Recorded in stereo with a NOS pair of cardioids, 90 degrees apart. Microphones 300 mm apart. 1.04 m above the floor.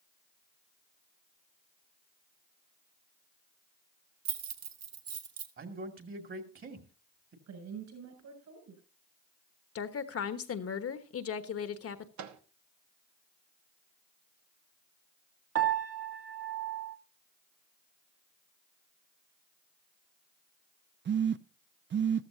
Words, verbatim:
I'm going to be a great king. I put it into my portfolio. Darker crimes than murder? Ejaculated Captain.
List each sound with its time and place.
4.2 s keys jangling: 70° right, 1.3 m; by 5.5 s 50° right, 1.9 m
5.6 s a man speaking: 45° right, 2.5 m
7.5 s a woman speaking: 65° right, 7 m
9.8 s a woman speaking: 50° left, 1.3 m
12.2 s a microwave: 65° right, 1.2 m
15.6 s a piano: 55° right, 2 m
21.1 s a phone buzzing: 40° right, 0.7 m